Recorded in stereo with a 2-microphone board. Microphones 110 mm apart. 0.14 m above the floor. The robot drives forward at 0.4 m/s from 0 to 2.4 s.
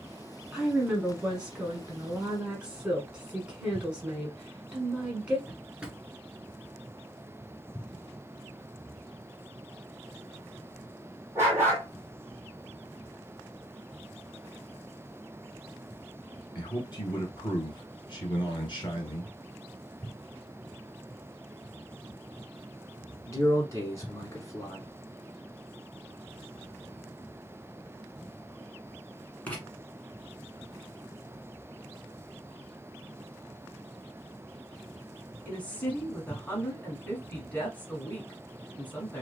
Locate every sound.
0.5 s a woman speaking: 10° right (ahead or behind), 1.1 m
5.5 s a drawer: 5° right (ahead or behind), 0.7 m
11.3 s a dog barking: 20° right (ahead or behind), 1.7 m
16.6 s a man speaking: 45° left (ahead or behind), 1.6 m
23.3 s a man speaking: 30° left (ahead or behind), 1.2 m
29.5 s writing: 15° left (ahead or behind), 1.2 m
35.5 s a woman speaking: 15° left (ahead or behind), 1.1 m